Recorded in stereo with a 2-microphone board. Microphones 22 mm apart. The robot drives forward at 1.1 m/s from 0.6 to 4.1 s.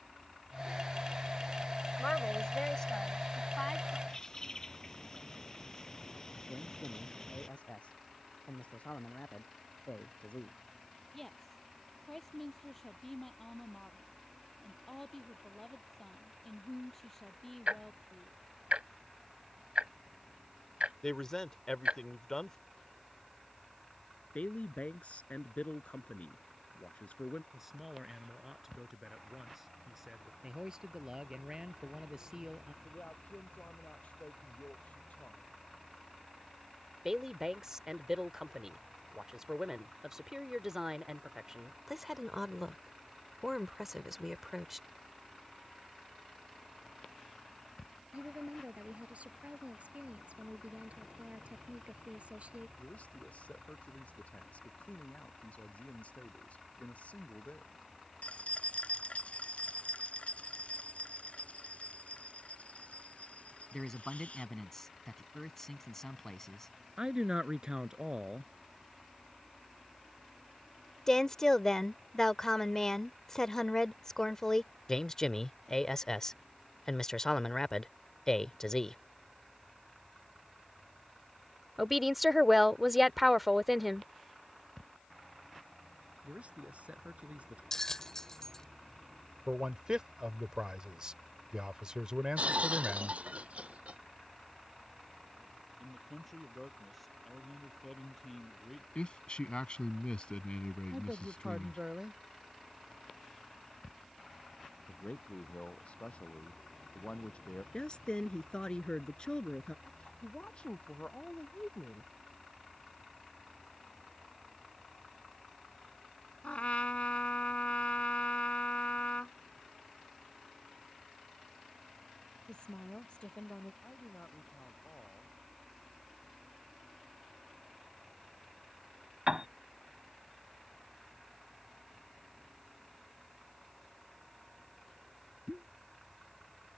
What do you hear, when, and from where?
2.0 s a woman speaking: 40° left (ahead or behind); by 4.0 s 15° left (ahead or behind)
4.1 s a bird: 25° left (ahead or behind)
6.5 s a man speaking: 70° left (ahead or behind)
11.1 s a woman speaking: 10° left (ahead or behind)
17.7 s ticking: 65° right (ahead or behind)
21.0 s a man speaking: 30° left (ahead or behind)
24.4 s a woman speaking: 75° left (ahead or behind)
27.5 s a man speaking: 10° right (ahead or behind)
30.4 s a man speaking: 35° right (ahead or behind)
32.8 s a man speaking: 80° left
37.0 s a woman speaking: 20° right (ahead or behind)
41.9 s a woman speaking: 10° right (ahead or behind)
48.1 s a woman speaking: 75° right (ahead or behind)
52.8 s a man speaking: 85° left
58.2 s keys jangling: 70° left (ahead or behind)
63.7 s a man speaking: 20° left (ahead or behind)
67.0 s a man speaking: 35° right (ahead or behind)
71.1 s a woman speaking: 25° left (ahead or behind)
74.9 s a man speaking: 25° left (ahead or behind)
81.8 s a woman speaking: 5° right (ahead or behind)
86.2 s a man speaking: 80° right
87.7 s a bell: 25° left (ahead or behind)
89.5 s a man speaking: 35° right (ahead or behind)
92.4 s breaking glass: 75° right (ahead or behind)
95.8 s a man speaking: centre (ahead or behind)
99.0 s a man speaking: 45° left (ahead or behind)
100.9 s a man speaking: 30° right (ahead or behind)
104.9 s a man speaking: 65° left (ahead or behind)
107.7 s a woman speaking: 40° left (ahead or behind)
109.8 s a woman speaking: 45° left (ahead or behind)
116.4 s a trumpet: 60° left (ahead or behind)
122.5 s a woman speaking: 45° left (ahead or behind)
123.8 s a man speaking: 80° left
129.3 s a piano: 35° right (ahead or behind)
135.5 s a pop: 70° right (ahead or behind)